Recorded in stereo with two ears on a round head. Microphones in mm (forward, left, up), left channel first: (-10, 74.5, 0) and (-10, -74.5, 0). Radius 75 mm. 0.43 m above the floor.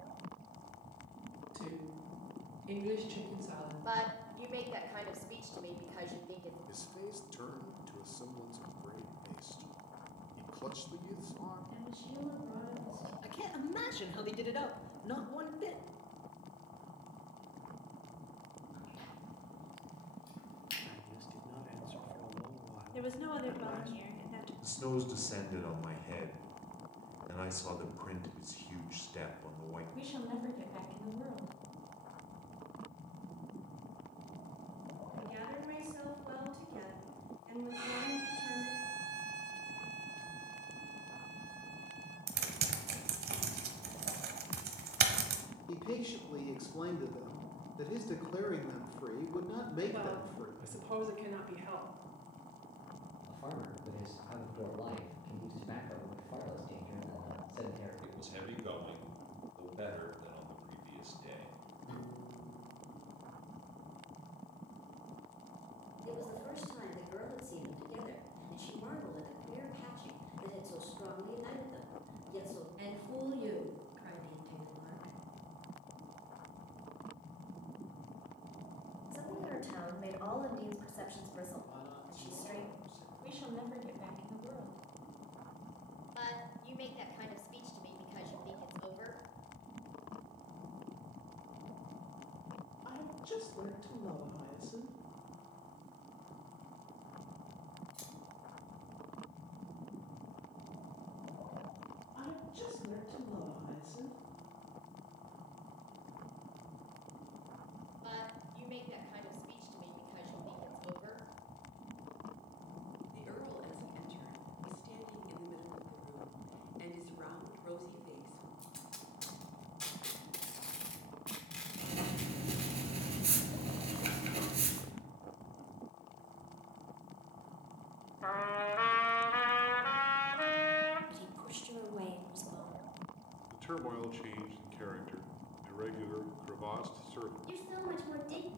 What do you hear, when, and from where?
1.5 s a woman speaking: 55° right (ahead or behind), 2.5 m
3.9 s a woman speaking: 20° right (ahead or behind), 1.2 m
6.7 s a man speaking: 25° left (ahead or behind), 0.8 m
11.7 s a woman speaking: 30° right (ahead or behind), 4 m
13.2 s a man speaking: 35° left (ahead or behind), 0.8 m
18.7 s a crack: 65° left (ahead or behind), 3.5 m
20.9 s a man speaking: 10° left (ahead or behind), 0.8 m
22.9 s a woman speaking: 35° left (ahead or behind), 0.8 m
24.6 s a man speaking: 15° left (ahead or behind), 1.2 m
29.9 s a woman speaking: centre (ahead or behind), 3.5 m
35.1 s a woman speaking: 60° right (ahead or behind), 2.5 m
37.7 s a violin: 20° right (ahead or behind), 2 m
42.3 s typing on a keyboard: 65° right (ahead or behind), 1.2 m
45.7 s a man speaking: 25° left (ahead or behind), 0.8 m
49.9 s a woman speaking: 50° right (ahead or behind), 1.7 m
53.3 s a man speaking: 30° left (ahead or behind), 1.4 m
58.0 s a man speaking: 40° right (ahead or behind), 1.8 m
61.9 s a piano: 65° left (ahead or behind), 5 m
66.0 s a woman speaking: 20° left (ahead or behind), 1.8 m
72.8 s a woman speaking: 70° right (ahead or behind), 2.5 m
79.1 s a woman speaking: 15° left (ahead or behind), 1.7 m
81.6 s a man speaking: 35° left (ahead or behind), 1.5 m
83.2 s a woman speaking: 5° right (ahead or behind), 1.5 m
86.2 s a woman speaking: 40° left (ahead or behind), 1.3 m
92.8 s a woman speaking: 30° left (ahead or behind), 1.1 m
97.9 s scissors: 5° left (ahead or behind), 4.5 m
102.2 s a woman speaking: 40° left (ahead or behind), 3 m
108.0 s a woman speaking: 40° right (ahead or behind), 1.4 m
113.1 s a woman speaking: 70° left (ahead or behind), 1.8 m
118.6 s tape being pulled: 5° left (ahead or behind), 1.4 m
121.8 s writing: 40° right (ahead or behind), 1.3 m
128.2 s a trumpet: 15° left (ahead or behind), 0.9 m
131.1 s a woman speaking: 35° right (ahead or behind), 0.9 m
133.5 s a man speaking: 5° left (ahead or behind), 0.8 m
137.4 s a woman speaking: 50° right (ahead or behind), 2.5 m